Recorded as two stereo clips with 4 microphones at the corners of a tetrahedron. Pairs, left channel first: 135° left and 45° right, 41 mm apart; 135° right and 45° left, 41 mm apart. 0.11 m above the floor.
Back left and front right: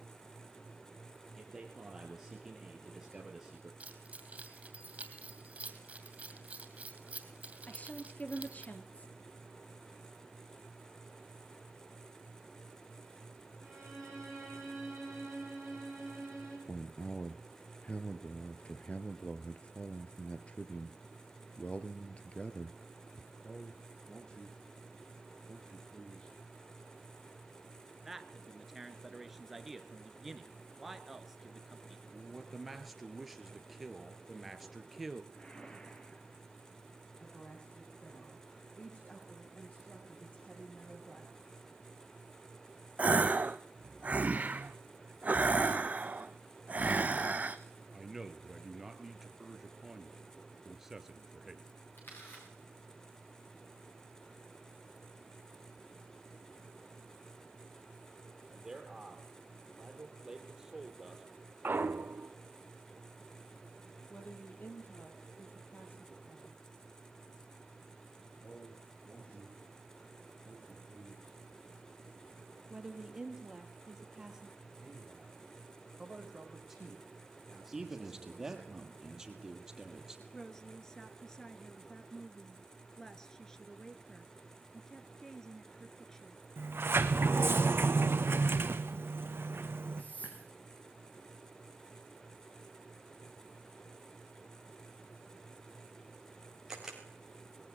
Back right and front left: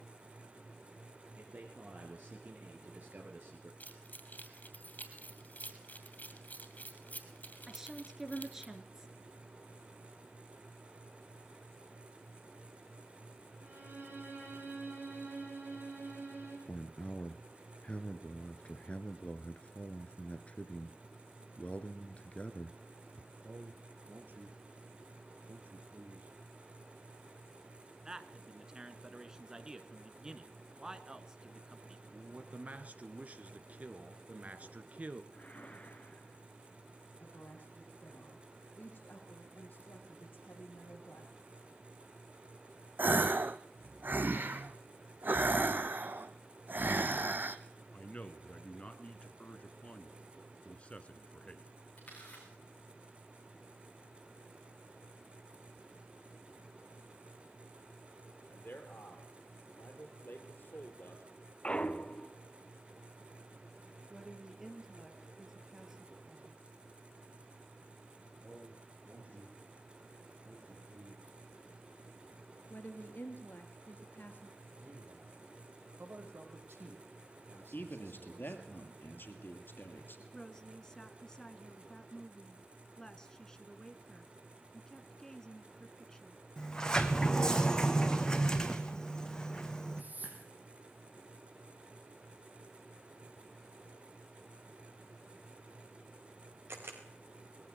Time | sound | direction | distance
1.4 | a man speaking | 30° left | 2.5 m
3.8 | keys jangling | 95° right | 2.5 m
7.7 | a woman speaking | 115° left | 1.9 m
13.6 | a violin | 65° left | 5.5 m
16.7 | a man speaking | straight behind | 1.5 m
23.4 | a man speaking | 70° left | 2.5 m
28.1 | a man speaking | 40° left | 1.1 m
32.1 | a man speaking | 45° left | 1.8 m
35.3 | a whoosh | 165° right | 2 m
37.2 | a woman speaking | 170° right | 7 m
43.0 | a gasp | 10° left | 1.0 m
47.9 | a man speaking | 120° right | 1.3 m
52.0 | a camera shutter | 170° left | 9 m
58.5 | a man speaking | 120° right | 3 m
61.6 | a clunk | 75° right | 0.8 m
64.1 | a woman speaking | 120° left | 3 m
68.4 | a man speaking | 90° left | 7.5 m
72.7 | a woman speaking | 115° right | 2.5 m
74.8 | a man speaking | 40° left | 5.5 m
77.7 | a man speaking | 120° right | 3 m
80.3 | a woman speaking | 175° left | 1.1 m
86.6 | a sliding door | 65° right | 1.2 m
90.0 | a whoosh | 85° left | 4.5 m
96.7 | a camera shutter | 35° left | 5 m